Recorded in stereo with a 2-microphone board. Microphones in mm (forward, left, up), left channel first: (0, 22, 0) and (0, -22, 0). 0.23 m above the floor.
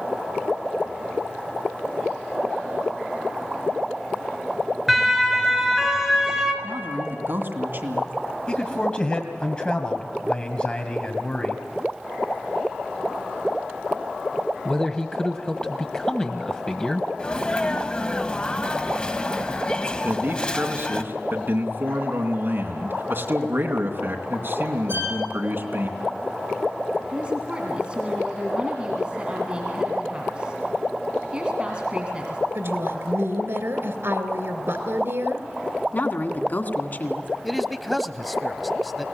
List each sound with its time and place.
4.9 s a siren: 5° right (ahead or behind), 4 m; by 6.5 s 15° right (ahead or behind), 3 m
6.6 s a woman speaking: 50° right (ahead or behind), 2.5 m
8.5 s a man speaking: 25° left (ahead or behind), 1.7 m
14.7 s a man speaking: 20° left (ahead or behind), 1.1 m
17.2 s a sneeze: 25° left (ahead or behind), 1.4 m
20.0 s a man speaking: 55° right (ahead or behind), 3 m
24.9 s a violin: 55° right (ahead or behind), 4.5 m
27.1 s a woman speaking: 25° right (ahead or behind), 2.5 m
32.5 s a woman speaking: 65° right (ahead or behind), 2.5 m
35.9 s a woman speaking: 45° left (ahead or behind), 1.9 m
37.4 s a man speaking: centre (ahead or behind), 1.0 m